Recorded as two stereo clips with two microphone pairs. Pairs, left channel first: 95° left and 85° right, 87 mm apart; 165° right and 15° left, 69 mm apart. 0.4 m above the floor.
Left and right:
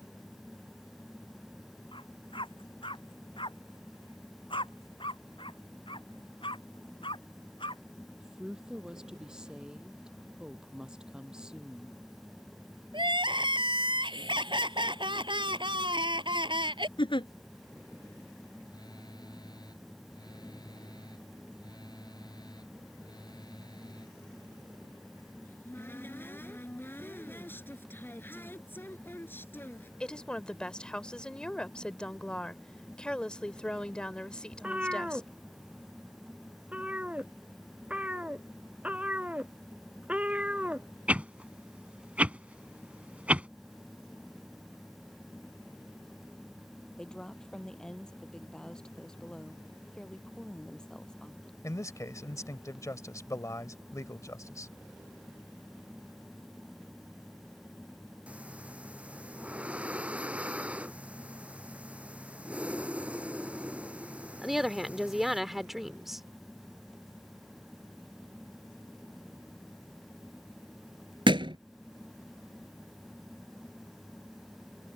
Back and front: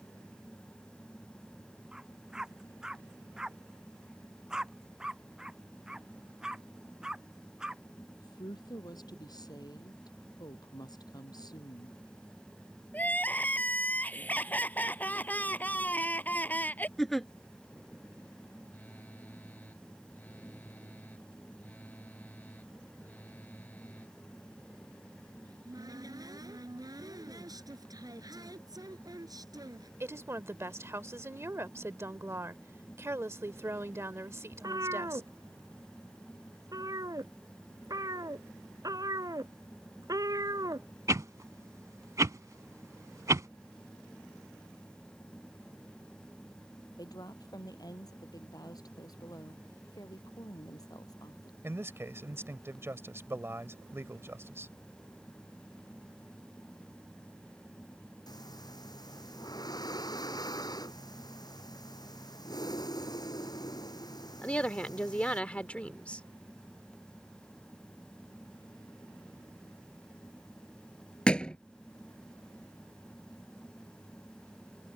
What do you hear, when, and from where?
1.9 s a dog barking: 95° left
8.2 s a woman speaking: 165° right
12.9 s crying: 100° right
17.0 s a giggle: 110° left
18.6 s a phone buzzing: 130° left
25.4 s a cupboard door: 30° left
30.0 s a woman speaking: 20° left
34.5 s a cat meowing: 10° right
41.1 s a whoosh: 15° right
47.0 s a woman speaking: straight behind
51.6 s a man speaking: 55° left
58.3 s breathing: 160° right
64.4 s a woman speaking: 160° right
71.3 s a thud: 90° right